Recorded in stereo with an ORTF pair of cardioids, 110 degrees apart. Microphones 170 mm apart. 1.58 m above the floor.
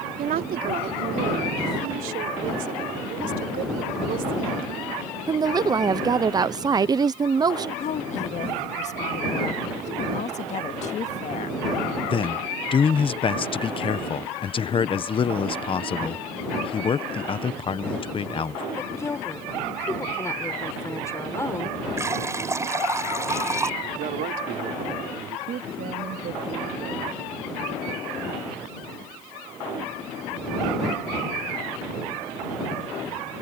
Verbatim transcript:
You're not the girl you knew a short weeks ago, Mister Goodman is the other. From the little I have gathered outside, it is the most competitive, responded. Altogether too fair. Then, doing his best to be careful and to hurt as little as possible, he worked the other part of the twig out. But Gilbert, people cannot move their furniture alone. You have a right to be here. Good feeling, good feeling.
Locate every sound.
0.2 s a woman speaking: 60° right; by 4.7 s 65° right
5.3 s a woman speaking: 25° right
7.8 s a woman speaking: 50° left
12.1 s a man speaking: 35° left
18.8 s a woman speaking: 20° left
22.0 s a running tap: 20° right
23.8 s a man speaking: 70° right
25.5 s a woman speaking: 65° right